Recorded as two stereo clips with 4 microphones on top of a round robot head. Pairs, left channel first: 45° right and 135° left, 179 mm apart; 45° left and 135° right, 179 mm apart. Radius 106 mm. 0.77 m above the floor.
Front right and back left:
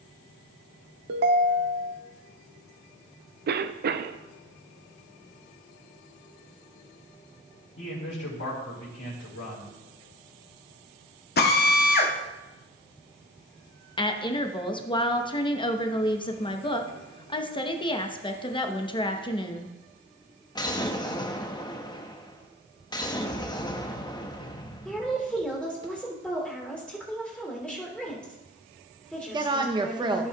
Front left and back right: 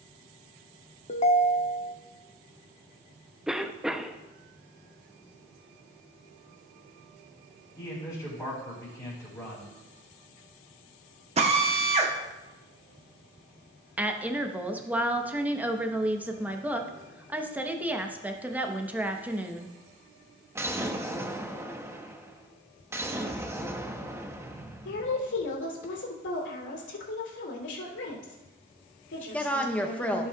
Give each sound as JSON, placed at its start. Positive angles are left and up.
{"t": 1.1, "sound": "a ringtone", "azimuth_deg": 100, "distance_m": 0.7}
{"t": 3.5, "sound": "a cough", "azimuth_deg": 140, "distance_m": 0.7}
{"t": 7.8, "sound": "a man speaking", "azimuth_deg": -30, "distance_m": 4.5}
{"t": 11.4, "sound": "a drill", "azimuth_deg": -80, "distance_m": 1.1}
{"t": 14.0, "sound": "a woman speaking", "azimuth_deg": -65, "distance_m": 0.9}
{"t": 20.6, "sound": "an explosion", "azimuth_deg": -75, "distance_m": 1.0}
{"t": 24.9, "sound": "a woman speaking", "azimuth_deg": 40, "distance_m": 3.0}
{"t": 29.3, "sound": "a woman speaking", "azimuth_deg": 120, "distance_m": 0.8}